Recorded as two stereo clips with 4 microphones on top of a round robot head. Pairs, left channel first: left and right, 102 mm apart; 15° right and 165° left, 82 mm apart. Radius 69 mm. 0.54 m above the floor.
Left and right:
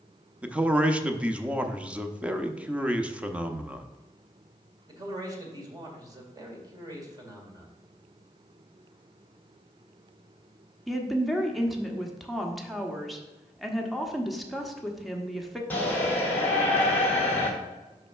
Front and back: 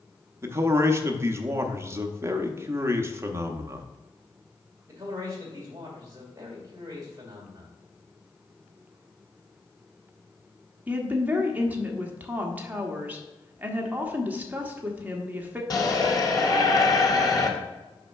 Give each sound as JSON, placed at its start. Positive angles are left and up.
{"t": 0.4, "sound": "a man speaking", "azimuth_deg": -160, "distance_m": 0.8}
{"t": 4.9, "sound": "a man speaking", "azimuth_deg": -135, "distance_m": 2.0}
{"t": 10.9, "sound": "a woman speaking", "azimuth_deg": -175, "distance_m": 1.1}
{"t": 15.7, "sound": "a shout", "azimuth_deg": 20, "distance_m": 1.9}